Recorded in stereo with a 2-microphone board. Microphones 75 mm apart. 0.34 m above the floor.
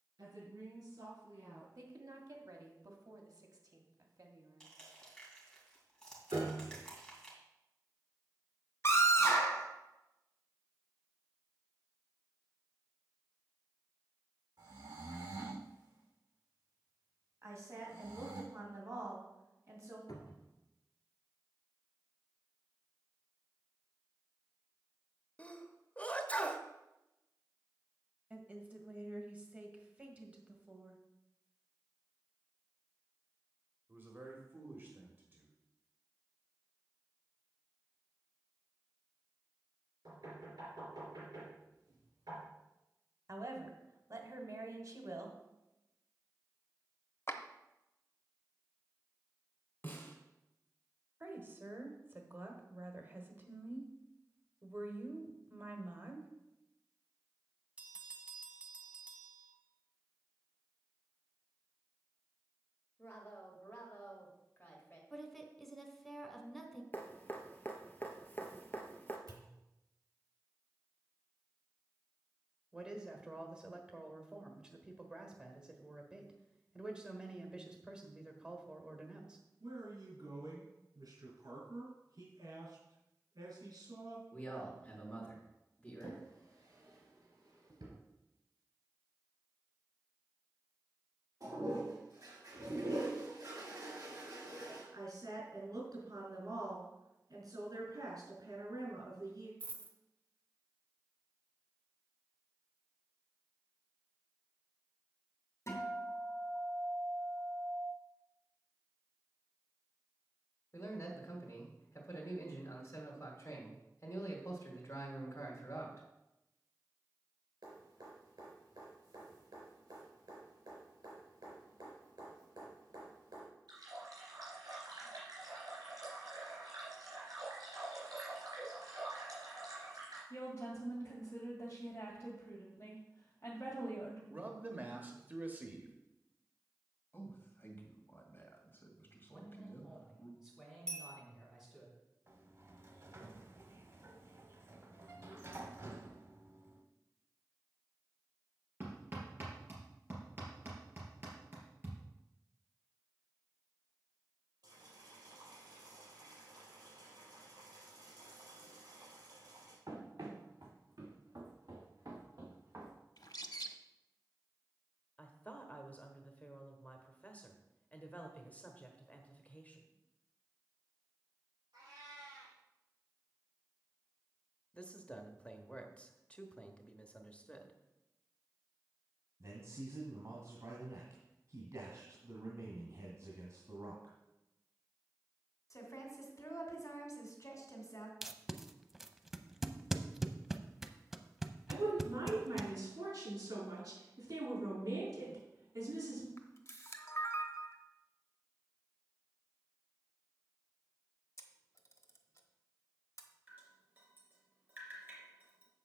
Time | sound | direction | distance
0.2 | a woman speaking | 75° right (ahead or behind) | 5 m
1.8 | a woman speaking | 60° right (ahead or behind) | 1.7 m
4.6 | crushing | 10° left (ahead or behind) | 3 m
6.3 | a piano | 80° right | 2.5 m
8.8 | a scream | 40° left (ahead or behind) | 2.5 m
14.6 | snoring | 85° right | 4 m
17.4 | a woman speaking | 45° right (ahead or behind) | 2.5 m
20.1 | a cupboard door | 70° left (ahead or behind) | 1.7 m
25.4 | a sneeze | 20° left (ahead or behind) | 0.8 m
28.3 | a woman speaking | 20° right (ahead or behind) | 1.6 m
33.9 | a man speaking | 30° right (ahead or behind) | 1.6 m
40.0 | knocking | 80° right | 5.5 m
43.3 | a woman speaking | 55° right (ahead or behind) | 1.6 m
47.3 | a clap | 40° left (ahead or behind) | 0.8 m
49.8 | a snare drum | 30° left (ahead or behind) | 1.7 m
51.2 | a woman speaking | 35° right (ahead or behind) | 1.4 m
57.8 | a bell | 15° right (ahead or behind) | 0.9 m
63.0 | a woman speaking | 25° left (ahead or behind) | 1.6 m
65.1 | a woman speaking | centre (ahead or behind) | 1.2 m
66.9 | dripping | 25° left (ahead or behind) | 1.3 m
69.3 | a pop | 70° right (ahead or behind) | 1.8 m
72.7 | a man speaking | 15° right (ahead or behind) | 1.4 m
79.6 | a man speaking | 70° right (ahead or behind) | 4.5 m
84.3 | a man speaking | 15° left (ahead or behind) | 3.5 m
86.0 | a drawer | 75° right (ahead or behind) | 3 m
91.4 | a toilet flushing | 60° right (ahead or behind) | 5 m
94.9 | a woman speaking | 70° right (ahead or behind) | 4.5 m
99.6 | a dropped coin | 25° left (ahead or behind) | 1.0 m
105.7 | a guitar | 40° left (ahead or behind) | 2.5 m
110.7 | a man speaking | 40° left (ahead or behind) | 1.7 m
117.6 | dripping | 80° right | 4 m
123.7 | a running tap | 75° right (ahead or behind) | 3.5 m
130.3 | a woman speaking | 35° left (ahead or behind) | 1.9 m
134.3 | a man speaking | 25° right (ahead or behind) | 1.0 m
137.1 | a man speaking | 30° left (ahead or behind) | 1.9 m
139.3 | a man speaking | 10° right (ahead or behind) | 3.5 m
140.9 | a bell | 10° left (ahead or behind) | 2.5 m
142.3 | a sliding door | 45° right (ahead or behind) | 1.2 m
148.8 | hammering | 35° right (ahead or behind) | 3 m
154.6 | boiling | 85° right | 4 m
159.9 | running footsteps | 85° right | 2.5 m
163.2 | a bird | 70° left (ahead or behind) | 0.6 m
165.2 | a woman speaking | 20° left (ahead or behind) | 1.2 m
171.7 | a cat meowing | 80° right | 5.5 m
174.7 | a man speaking | 15° left (ahead or behind) | 0.9 m
179.4 | a man speaking | 55° right (ahead or behind) | 2 m
185.7 | a woman speaking | 50° left (ahead or behind) | 2 m
188.2 | tape being pulled | 5° right (ahead or behind) | 0.6 m
191.7 | a woman speaking | 70° right (ahead or behind) | 4.5 m
196.4 | a camera shutter | 40° left (ahead or behind) | 0.9 m
201.4 | a camera shutter | 50° left (ahead or behind) | 1.0 m
203.5 | dripping | 25° right (ahead or behind) | 2.5 m